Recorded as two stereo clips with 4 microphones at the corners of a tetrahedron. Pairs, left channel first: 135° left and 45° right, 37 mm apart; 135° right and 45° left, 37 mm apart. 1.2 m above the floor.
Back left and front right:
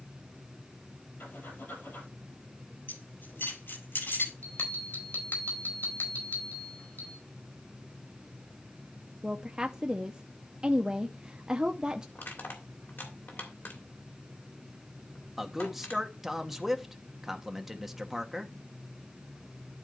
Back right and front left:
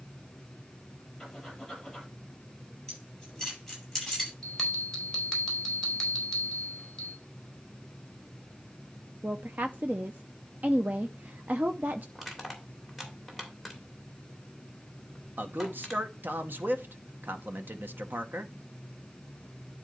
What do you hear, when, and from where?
1.2 s breathing: 135° left, 7.5 m
2.9 s keys jangling: 135° left, 7.5 m
4.4 s a bell: 140° left, 4 m
9.2 s a woman speaking: 20° left, 0.6 m
12.2 s crushing: 130° left, 2.5 m
15.4 s a man speaking: 40° left, 1.1 m